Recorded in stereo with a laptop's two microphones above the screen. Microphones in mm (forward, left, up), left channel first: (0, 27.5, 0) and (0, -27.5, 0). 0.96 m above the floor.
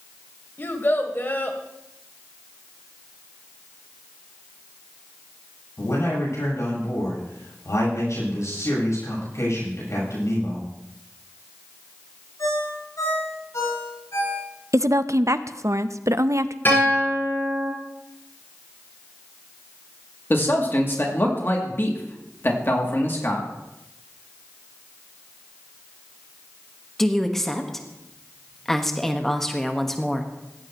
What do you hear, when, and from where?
0.6 s a child speaking: 40° left (ahead or behind), 3 m
5.8 s a man speaking: 65° left (ahead or behind), 9.5 m
12.4 s a ringtone: 70° left (ahead or behind), 7 m
14.7 s a woman speaking: 65° right (ahead or behind), 0.6 m
16.6 s a guitar: 40° left (ahead or behind), 7 m
20.3 s a man speaking: 45° left (ahead or behind), 2 m
27.0 s a woman speaking: 5° left (ahead or behind), 1.2 m